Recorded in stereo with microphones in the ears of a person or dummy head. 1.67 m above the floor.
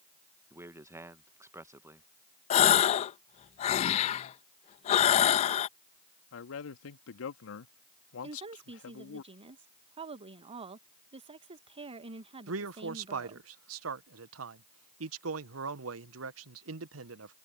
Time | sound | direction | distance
0.5 | a man speaking | 15° right (ahead or behind) | ?
2.5 | a gasp | 40° left (ahead or behind) | ?
6.3 | a man speaking | 75° left (ahead or behind) | ?
8.2 | a woman speaking | 35° right (ahead or behind) | ?
12.5 | a man speaking | 80° right | ?